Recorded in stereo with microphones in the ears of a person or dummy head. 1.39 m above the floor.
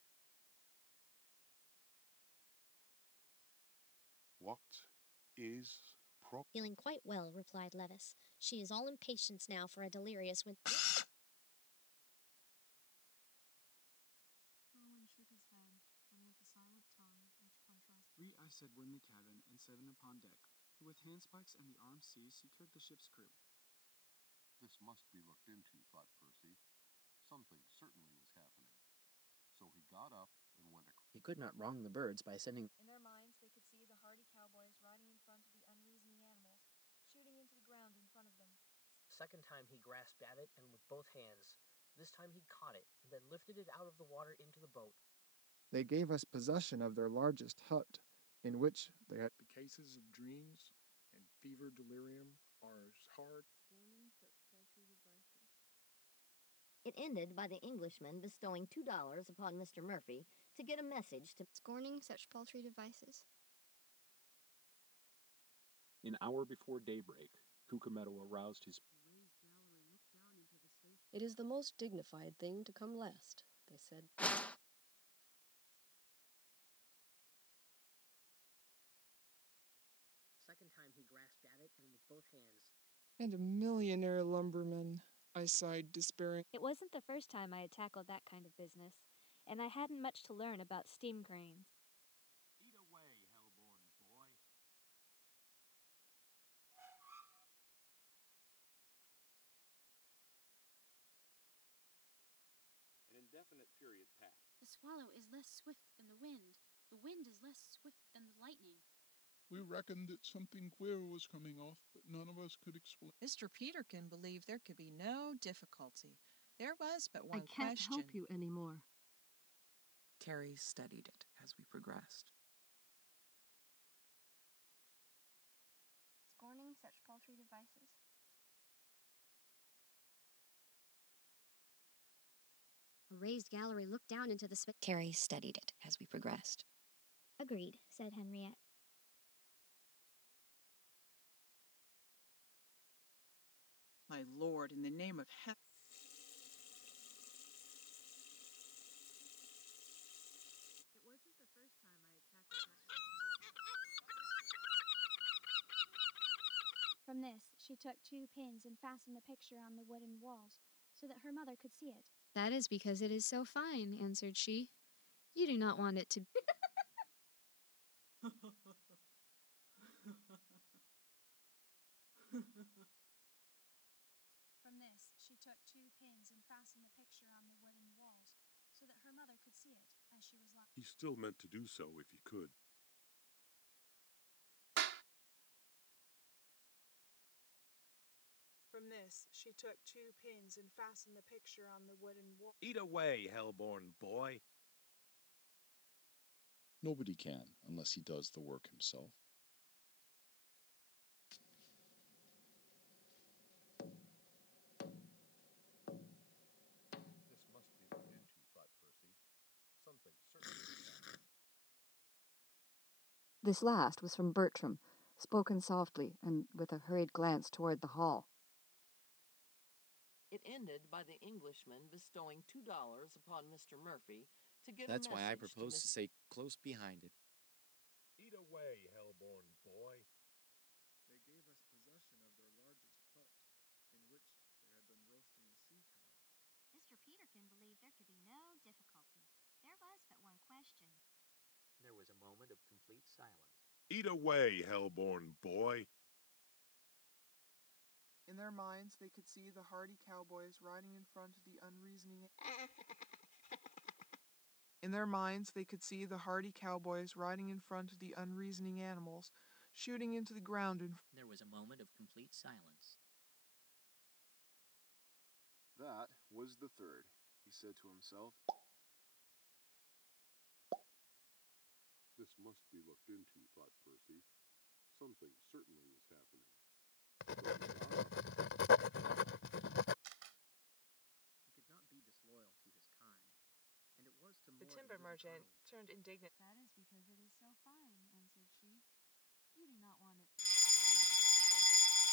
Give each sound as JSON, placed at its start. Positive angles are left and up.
{"t": 4.4, "sound": "a man speaking", "side_deg": -15}
{"t": 6.5, "sound": "a woman speaking", "side_deg": 35}
{"t": 10.7, "sound": "a drill", "side_deg": 85}
{"t": 14.7, "sound": "a woman speaking", "side_deg": 85}
{"t": 18.2, "sound": "a man speaking", "side_deg": 25}
{"t": 24.6, "sound": "a man speaking", "side_deg": -20}
{"t": 31.1, "sound": "a man speaking", "side_deg": -30}
{"t": 32.8, "sound": "a woman speaking", "side_deg": 35}
{"t": 39.1, "sound": "a man speaking", "side_deg": 20}
{"t": 45.7, "sound": "a man speaking", "side_deg": -70}
{"t": 49.4, "sound": "a man speaking", "side_deg": 55}
{"t": 53.5, "sound": "a woman speaking", "side_deg": -5}
{"t": 56.9, "sound": "a woman speaking", "side_deg": 45}
{"t": 61.5, "sound": "a woman speaking", "side_deg": -65}
{"t": 66.0, "sound": "a man speaking", "side_deg": -25}
{"t": 68.9, "sound": "a woman speaking", "side_deg": 90}
{"t": 71.1, "sound": "a woman speaking", "side_deg": -25}
{"t": 74.2, "sound": "a whoosh", "side_deg": 10}
{"t": 80.4, "sound": "a man speaking", "side_deg": -10}
{"t": 83.2, "sound": "a woman speaking", "side_deg": -45}
{"t": 86.5, "sound": "a woman speaking", "side_deg": 35}
{"t": 92.6, "sound": "a man speaking", "side_deg": -20}
{"t": 96.7, "sound": "a squeak", "side_deg": -5}
{"t": 103.1, "sound": "a man speaking", "side_deg": 45}
{"t": 104.6, "sound": "a woman speaking", "side_deg": -85}
{"t": 109.5, "sound": "a man speaking", "side_deg": 35}
{"t": 113.2, "sound": "a woman speaking", "side_deg": -60}
{"t": 117.3, "sound": "a woman speaking", "side_deg": 5}
{"t": 120.2, "sound": "a woman speaking", "side_deg": -65}
{"t": 126.3, "sound": "a woman speaking", "side_deg": -10}
{"t": 133.1, "sound": "a woman speaking", "side_deg": 80}
{"t": 134.8, "sound": "a woman speaking", "side_deg": -40}
{"t": 137.4, "sound": "a woman speaking", "side_deg": 35}
{"t": 144.1, "sound": "a woman speaking", "side_deg": 70}
{"t": 145.6, "sound": "a running tap", "side_deg": 50}
{"t": 150.9, "sound": "a woman speaking", "side_deg": 20}
{"t": 152.5, "sound": "a bird", "side_deg": 65}
{"t": 157.1, "sound": "a woman speaking", "side_deg": -5}
{"t": 162.3, "sound": "a woman speaking", "side_deg": 65}
{"t": 166.3, "sound": "a giggle", "side_deg": 60}
{"t": 168.2, "sound": "laughter", "side_deg": -65}
{"t": 174.6, "sound": "a woman speaking", "side_deg": 85}
{"t": 180.8, "sound": "a man speaking", "side_deg": 60}
{"t": 184.8, "sound": "a clap", "side_deg": -60}
{"t": 188.7, "sound": "a woman speaking", "side_deg": 65}
{"t": 192.6, "sound": "a man speaking", "side_deg": 60}
{"t": 196.8, "sound": "a man speaking", "side_deg": 25}
{"t": 201.3, "sound": "tapping", "side_deg": 55}
{"t": 207.3, "sound": "a man speaking", "side_deg": 50}
{"t": 210.4, "sound": "tearing paper", "side_deg": 70}
{"t": 213.4, "sound": "a woman speaking", "side_deg": 15}
{"t": 220.3, "sound": "a woman speaking", "side_deg": 45}
{"t": 224.9, "sound": "a man speaking", "side_deg": -55}
{"t": 228.2, "sound": "a man speaking", "side_deg": 60}
{"t": 231.1, "sound": "a man speaking", "side_deg": 65}
{"t": 236.7, "sound": "a woman speaking", "side_deg": 0}
{"t": 241.8, "sound": "a man speaking", "side_deg": -10}
{"t": 243.9, "sound": "a man speaking", "side_deg": 70}
{"t": 248.3, "sound": "a woman speaking", "side_deg": -15}
{"t": 252.4, "sound": "laughter", "side_deg": 45}
{"t": 254.8, "sound": "a woman speaking", "side_deg": 5}
{"t": 261.1, "sound": "a man speaking", "side_deg": -80}
{"t": 265.8, "sound": "a man speaking", "side_deg": -15}
{"t": 268.5, "sound": "a pop", "side_deg": -35}
{"t": 272.2, "sound": "a man speaking", "side_deg": -55}
{"t": 277.2, "sound": "writing", "side_deg": 65}
{"t": 280.0, "sound": "a camera shutter", "side_deg": -70}
{"t": 281.5, "sound": "a man speaking", "side_deg": -15}
{"t": 284.6, "sound": "a woman speaking", "side_deg": 0}
{"t": 286.4, "sound": "a woman speaking", "side_deg": 20}
{"t": 290.4, "sound": "a fire alarm", "side_deg": 20}